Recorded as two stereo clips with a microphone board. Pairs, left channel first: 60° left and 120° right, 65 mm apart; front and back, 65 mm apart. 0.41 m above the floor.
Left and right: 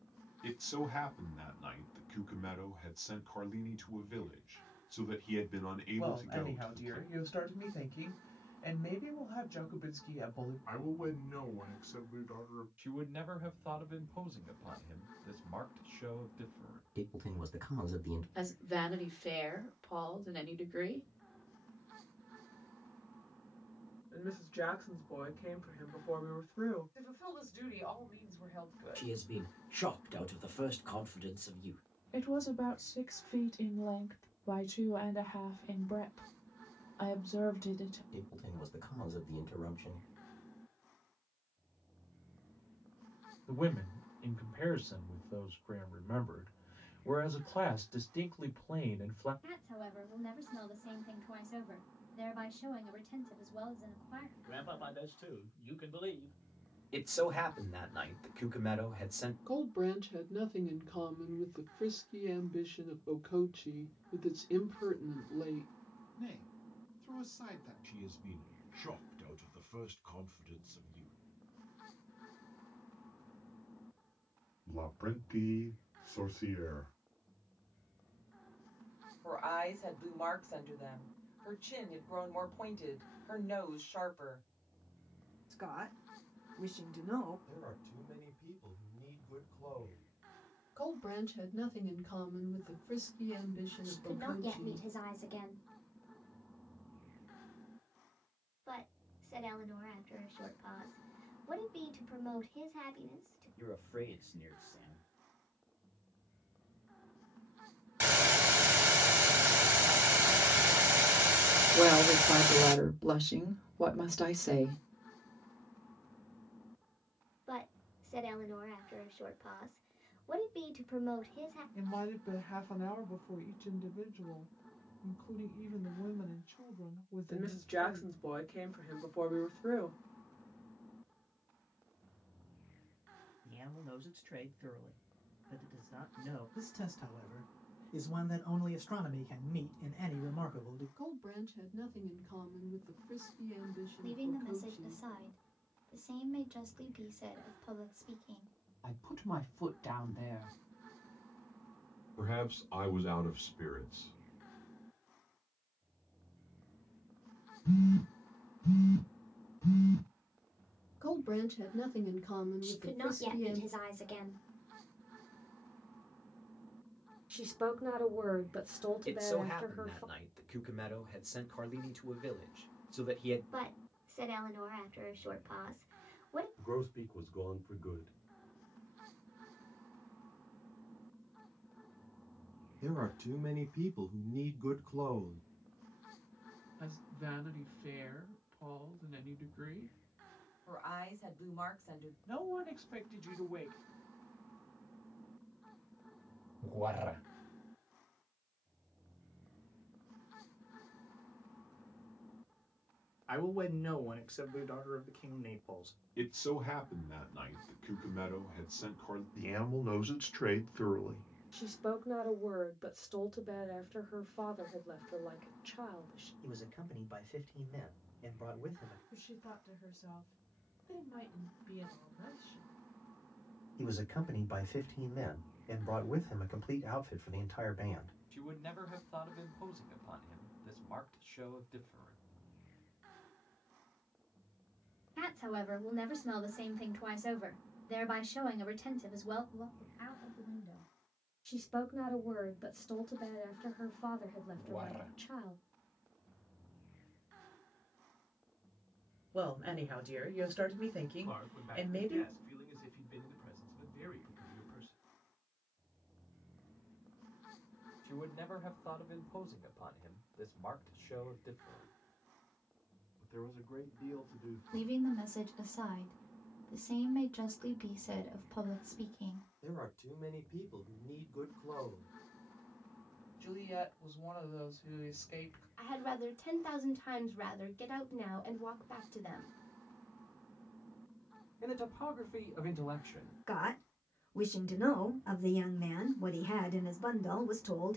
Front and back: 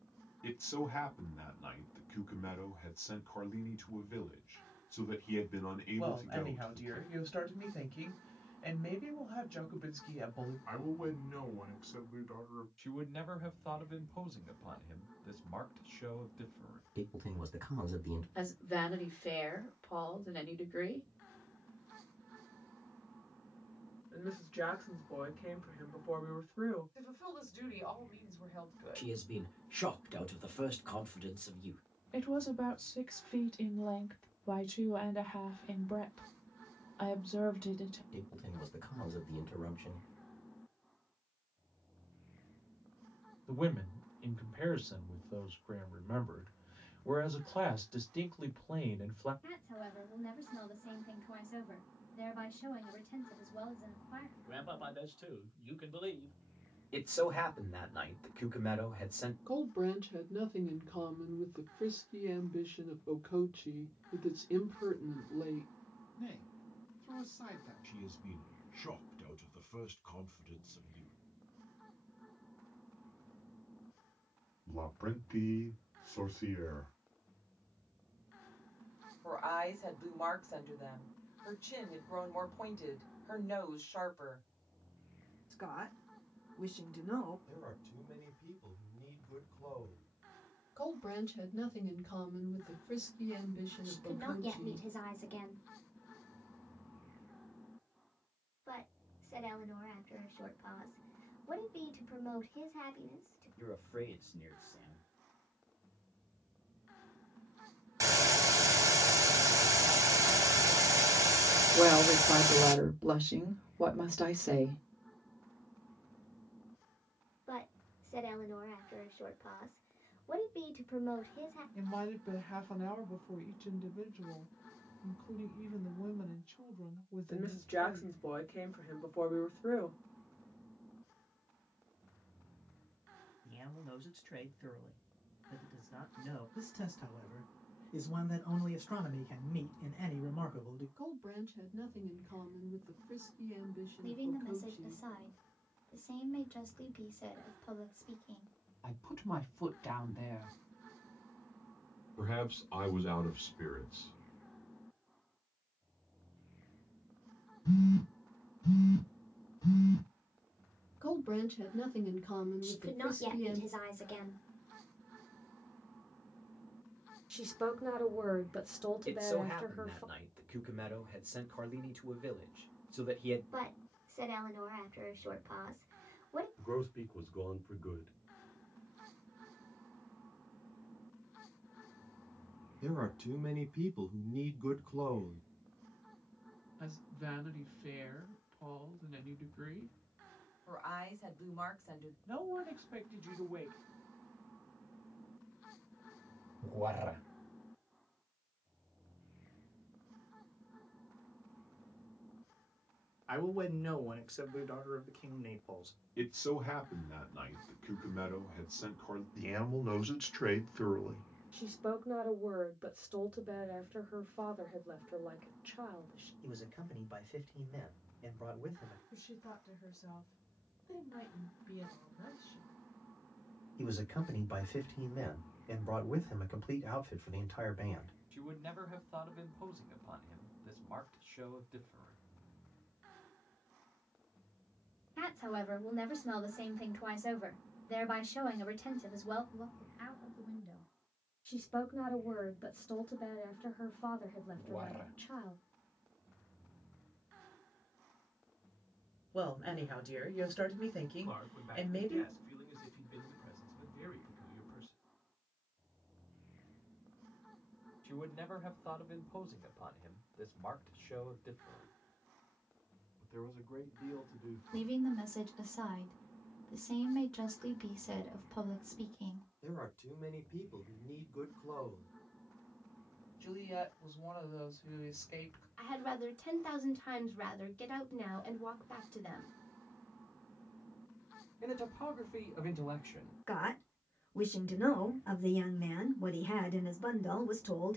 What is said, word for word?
It so happened that night that Cucumetto had sent Carlini to a village, so that he had been unable well, to go anyhow, to dear, you have started me thinking, and maybe we'll have Jockobinski at Bullet. I will wed no one except the daughter of... She would never have thought of imposing upon him this marked show of deference. Stapleton was the cause of the... Has Vanity Fair palled in any degree? And Missus Jackson's boy came for him before we were through. To fulfill this duty, all means were held good. She has been shocked out of the first confidence of youth. It was about six feet in length by two and a half in breadth. I observed it. Stapleton was the cause of the interruption. The women, in comparison with those Graham remembered, were as a class distinctly plain and flat. Cats, however, will never smell the same thing twice over, thereby showing a retentive as well as an acquired. Grandpapa does too, you can believe. It so happened that night that Cucumetto had sent... Gold Branch had nothing in common with the frisky ambition of Okochi with its impertinent late. Nay, throw aside that she has been shocked out of the first confidence of youth. L'apprenti sorcière. Her eyes had blue marks under them. Her chin had grown more pointed, her nose sharper. Scott, wishing to know... There are too many people who need good clothes. Gold Branch had nothing in common with the frisky ambition of Bokochi. She could not yet meet his eyes again. But, said Eleanor after a short pause, would it be to promote his happiness to... You're afraid, sneered Sam. Well, replied the latter, blushing, what must I say? But, said Eleanor after a short pause, would it be to promote his ha- It might have been half an hour before each individual, including even the women and children, was and Missus Jackson's boy came for him before we were through. The animal knows its trade thoroughly, but it does not know. This test, however, is one that only astronomy can meet in any remarkable degree. Gold Branch had nothing in common with the frisky ambition Leaving of the message aside, the same may justly be said of public speaking. I put my foot down there. Perhaps I was out of spirits. Gold Branch had nothing in common she with the frisky... She could not yet meet his eyes again. She spoke not a word, but stole to it bed so after her... It so happened that night that Cucumetto had sent Carlini to a village, so that he had... But, said Eleanor after a short pause, what... Grosbeak was gone for good. There are too many people who need good clothes. Has Vanity Fair palled in any degree? Her eyes had blue marks under... No one expected you to wake. Guarra. I will wed no one except the daughter of the King of Naples. It so happened that night that Cucumetto had sent Carl... The animal knows its trade thoroughly. She spoke not a word, but stole to bed after her father had left her like a child. He was accompanied by fifteen men, and brought with him a... She thought to herself, they mightn't be at all nice, should He was accompanied by fifteen men, and brought with him a complete outfit for the entire band. She would never have thought of imposing upon him this marked show of deference. Cats, however, will never smell the same thing twice over, thereby showing a retentive as well. Looked out of the window. She spoke not a word, but stole to bed after her father had left her like a child. Well, anyhow, dear, you have started me thinking, Clark went back and maybe... Desk, feeling as if he'd been in the presence of a very peculiar person. She would never have thought of imposing upon him this marked show of deference. But there was a great deal to do. Leaving the message aside, the same may justly be said of public speaking. There are too many people who need good clothes. Juliet was one of those who escaped. I had rather ten thousand times rather get out now and walk back to them. In the topography of intellection, Scott, wishing to know of the young man what he had in his bundle, was told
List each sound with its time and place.
0.4 s a man speaking: 30° right, 1.4 m
6.0 s a woman speaking: 70° left, 1.6 m
10.7 s a man speaking: 75° left, 1.8 m
12.8 s a man speaking: 80° right, 1.0 m
16.9 s a man speaking: 145° right, 1.2 m
18.4 s a woman speaking: 35° right, 1.3 m
24.1 s a woman speaking: 90° left, 1.2 m
26.9 s a woman speaking: 20° left, 1.9 m
28.9 s a man speaking: 55° left, 0.9 m
32.1 s a woman speaking: 70° left, 1.1 m
38.1 s a man speaking: 60° left, 1.5 m
43.5 s a man speaking: 70° left, 1.1 m
49.4 s a woman speaking: 15° right, 1.2 m
54.4 s a man speaking: 100° left, 1.0 m
56.9 s a man speaking: 35° right, 1.4 m
59.5 s a woman speaking: 170° right, 0.7 m
66.2 s a man speaking: 20° right, 0.9 m
67.8 s a man speaking: 60° right, 1.5 m
74.7 s a man speaking: 25° left, 1.2 m
79.2 s a woman speaking: 20° left, 1.9 m
85.5 s a woman speaking: 50° right, 0.9 m
87.5 s a man speaking: 20° left, 2.0 m
90.8 s a woman speaking: 25° left, 1.9 m
93.8 s a woman speaking: 45° left, 1.5 m
98.7 s a woman speaking: 25° right, 1.4 m
103.6 s a man speaking: 25° left, 1.0 m
108.0 s a hiss: 170° right, 0.9 m
111.7 s a woman speaking: 155° left, 0.8 m
117.5 s a woman speaking: 30° right, 1.1 m
121.7 s a woman speaking: 65° left, 1.0 m
127.3 s a woman speaking: 20° right, 1.1 m
133.4 s a man speaking: 80° right, 1.1 m
136.6 s a man speaking: 45° left, 1.1 m
141.0 s a woman speaking: 145° right, 0.9 m
144.0 s a woman speaking: 55° right, 1.2 m
148.8 s a woman speaking: 40° left, 1.3 m
152.2 s a man speaking: 45° left, 1.6 m
157.7 s a phone buzzing: 20° left, 0.9 m
161.0 s a woman speaking: 50° left, 1.4 m
162.6 s a woman speaking: 5° left, 1.5 m
167.3 s a woman speaking: 125° right, 0.7 m
169.1 s a man speaking: 165° left, 1.0 m
173.5 s a woman speaking: 155° right, 1.1 m
176.6 s a man speaking: 35° left, 1.5 m
182.8 s a man speaking: 110° right, 0.9 m
186.8 s a woman speaking: 115° right, 1.1 m
190.7 s a woman speaking: 35° left, 1.9 m
192.2 s a man speaking: 135° left, 1.0 m
196.6 s a man speaking: 165° right, 1.1 m
203.3 s a man speaking: 90° left, 0.8 m
206.2 s a man speaking: 35° left, 1.2 m
209.3 s a man speaking: 75° left, 0.8 m
211.5 s a woman speaking: 165° left, 0.8 m
216.4 s a man speaking: 110° left, 1.4 m
219.1 s a woman speaking: 20° left, 1.9 m
223.8 s a man speaking: 35° left, 1.6 m
228.3 s a man speaking: 125° left, 1.0 m
235.2 s a woman speaking: 15° right, 1.4 m
239.5 s a woman speaking: 85° left, 1.7 m
241.4 s a woman speaking: 20° right, 0.8 m
244.6 s a man speaking: 5° right, 0.7 m
249.3 s a woman speaking: 65° right, 1.6 m
251.2 s a man speaking: 15° left, 1.9 m
258.0 s a man speaking: 55° left, 1.4 m
263.2 s a man speaking: 35° left, 1.8 m
264.7 s a woman speaking: 70° left, 1.4 m
269.6 s a man speaking: 40° left, 1.5 m
273.4 s a woman speaking: 25° left, 1.9 m
275.8 s a woman speaking: 55° left, 1.2 m
281.6 s a man speaking: 40° left, 1.8 m
283.5 s a woman speaking: 35° left, 1.1 m